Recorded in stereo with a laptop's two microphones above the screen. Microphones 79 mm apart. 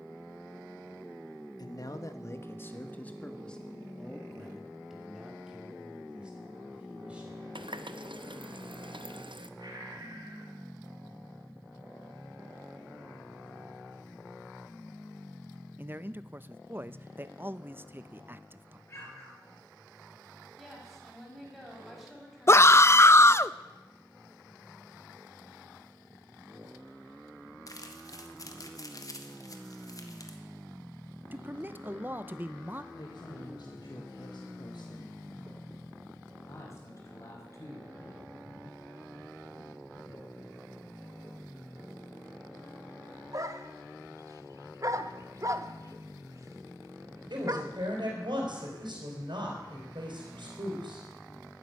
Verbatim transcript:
And now that lake had served his purpose, old Glenn did not care in the least if he was shot. In their intercourse with boys, they always take the active part. Yes, and when they go, I shall return. Ah! To permit a law to be mocked with times of your first person. I started to laugh too. It was apparent at once that this was not a place for spooks.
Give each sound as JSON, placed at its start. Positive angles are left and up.
{"t": 1.6, "sound": "a man speaking", "side_deg": 55, "distance_m": 1.3}
{"t": 7.5, "sound": "a running tap", "side_deg": -85, "distance_m": 0.7}
{"t": 9.6, "sound": "breathing", "side_deg": -60, "distance_m": 2.5}
{"t": 15.8, "sound": "a man speaking", "side_deg": -25, "distance_m": 0.6}
{"t": 18.9, "sound": "an explosion", "side_deg": 35, "distance_m": 7.0}
{"t": 20.6, "sound": "a woman speaking", "side_deg": 0, "distance_m": 5.5}
{"t": 22.5, "sound": "a scream", "side_deg": 35, "distance_m": 0.5}
{"t": 27.7, "sound": "crumpling", "side_deg": 45, "distance_m": 1.2}
{"t": 31.3, "sound": "a man speaking", "side_deg": -25, "distance_m": 0.7}
{"t": 32.9, "sound": "a woman speaking", "side_deg": 60, "distance_m": 1.5}
{"t": 36.5, "sound": "a man speaking", "side_deg": 40, "distance_m": 6.0}
{"t": 43.3, "sound": "a dog barking", "side_deg": -40, "distance_m": 0.7}
{"t": 47.3, "sound": "a woman speaking", "side_deg": -70, "distance_m": 4.0}